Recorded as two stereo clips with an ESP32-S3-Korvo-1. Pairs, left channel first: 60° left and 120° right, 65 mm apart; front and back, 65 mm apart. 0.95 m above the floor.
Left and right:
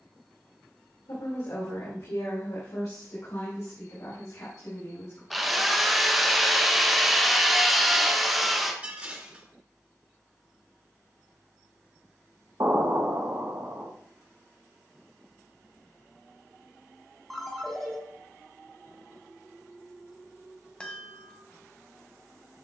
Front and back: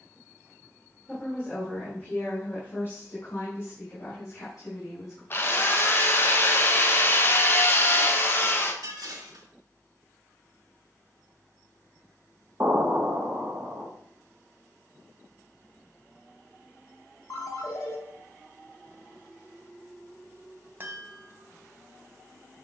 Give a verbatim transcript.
Supper was over, and Pierre, who at first declined to speak about his captivity, was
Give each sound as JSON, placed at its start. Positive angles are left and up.
{"t": 1.1, "sound": "a woman speaking", "azimuth_deg": 85, "distance_m": 2.5}
{"t": 5.3, "sound": "a drill", "azimuth_deg": -30, "distance_m": 0.8}
{"t": 8.8, "sound": "dishes clattering", "azimuth_deg": 175, "distance_m": 1.6}
{"t": 12.6, "sound": "an explosion", "azimuth_deg": -135, "distance_m": 1.5}
{"t": 17.3, "sound": "a ringtone", "azimuth_deg": -25, "distance_m": 1.8}
{"t": 20.8, "sound": "a chime", "azimuth_deg": 135, "distance_m": 0.8}